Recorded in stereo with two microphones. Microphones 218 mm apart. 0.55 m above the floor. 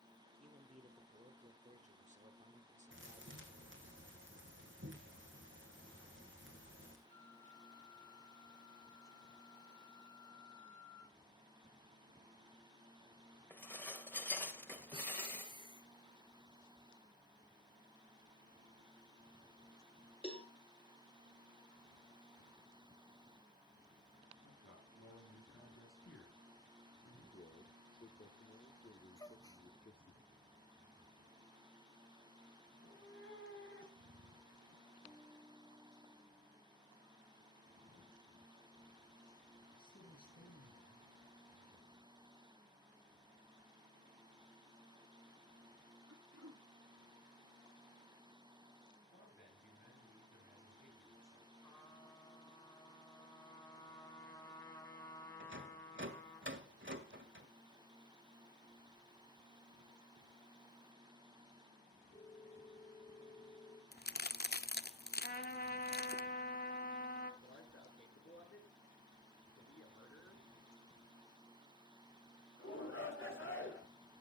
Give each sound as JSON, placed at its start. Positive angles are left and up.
{"t": 0.4, "sound": "a man speaking", "side_deg": -35, "distance_m": 1.2}
{"t": 2.9, "sound": "a thud", "side_deg": -60, "distance_m": 4.0}
{"t": 7.1, "sound": "a flute", "side_deg": 55, "distance_m": 9.5}
{"t": 13.5, "sound": "dishes clattering", "side_deg": 10, "distance_m": 1.8}
{"t": 14.9, "sound": "breathing", "side_deg": -20, "distance_m": 1.6}
{"t": 20.2, "sound": "a cowbell", "side_deg": 30, "distance_m": 3.0}
{"t": 24.4, "sound": "a man speaking", "side_deg": 80, "distance_m": 8.0}
{"t": 27.3, "sound": "a man speaking", "side_deg": 45, "distance_m": 1.1}
{"t": 29.2, "sound": "a gasp", "side_deg": 15, "distance_m": 1.0}
{"t": 32.7, "sound": "a cat meowing", "side_deg": 70, "distance_m": 3.0}
{"t": 35.0, "sound": "a guitar", "side_deg": 20, "distance_m": 5.0}
{"t": 39.7, "sound": "a man speaking", "side_deg": 50, "distance_m": 10.0}
{"t": 46.1, "sound": "throat clearing", "side_deg": -85, "distance_m": 3.0}
{"t": 49.1, "sound": "a man speaking", "side_deg": 50, "distance_m": 9.5}
{"t": 51.6, "sound": "a trumpet", "side_deg": 10, "distance_m": 5.5}
{"t": 55.4, "sound": "a rattle", "side_deg": -60, "distance_m": 1.7}
{"t": 62.1, "sound": "a phone ringing", "side_deg": 50, "distance_m": 4.0}
{"t": 63.9, "sound": "a crack", "side_deg": 50, "distance_m": 0.8}
{"t": 65.2, "sound": "a trumpet", "side_deg": 45, "distance_m": 1.3}
{"t": 67.4, "sound": "a man speaking", "side_deg": 80, "distance_m": 6.5}
{"t": 72.6, "sound": "a shout", "side_deg": 75, "distance_m": 6.0}